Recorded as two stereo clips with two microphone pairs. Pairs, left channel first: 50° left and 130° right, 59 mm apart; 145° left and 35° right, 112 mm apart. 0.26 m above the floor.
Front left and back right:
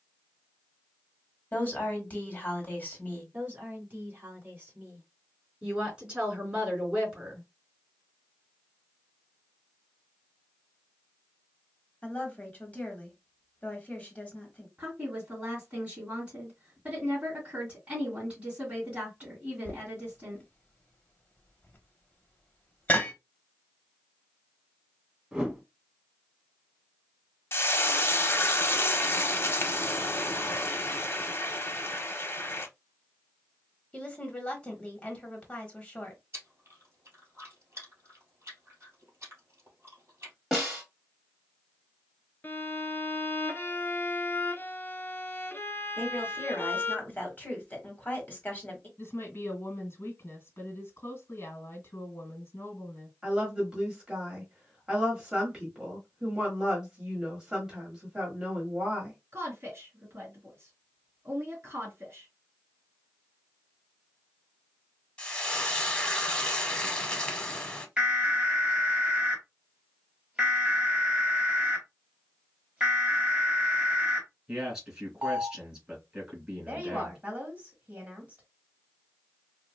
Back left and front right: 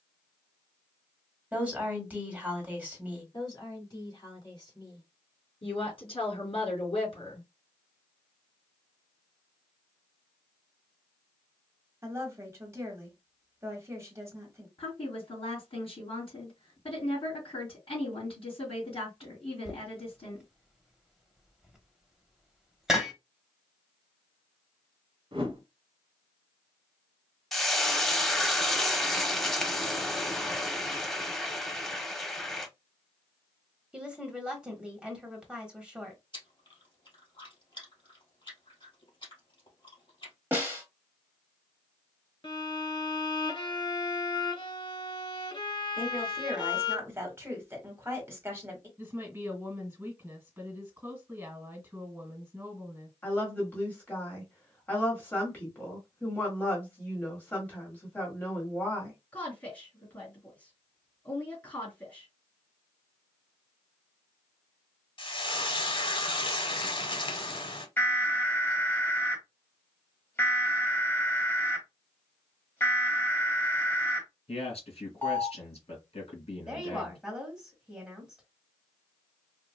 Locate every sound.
1.5 s a woman speaking: 25° left, 1.6 m
3.3 s a woman speaking: 175° right, 2 m
5.6 s a woman speaking: 160° left, 3 m
12.0 s a woman speaking: straight ahead, 1.3 m
14.8 s a woman speaking: 165° left, 3 m
19.6 s knocking: 40° left, 0.7 m
25.3 s a whoosh: 60° right, 1.1 m
27.5 s frying: 55° left, 0.6 m
33.9 s a woman speaking: 25° left, 1.0 m
36.3 s chewing: 175° right, 2.5 m
40.5 s a snare drum: 50° right, 1.5 m
42.4 s a violin: 100° left, 0.7 m
46.0 s a woman speaking: 15° left, 1.3 m
49.0 s a woman speaking: 25° left, 1.8 m
53.2 s a woman speaking: 175° right, 1.4 m
59.3 s a woman speaking: 155° right, 2.5 m
65.2 s frying: 120° left, 0.9 m
68.0 s an alarm: 175° right, 1.5 m
74.5 s a man speaking: 155° left, 2.5 m
76.7 s a woman speaking: 115° right, 1.7 m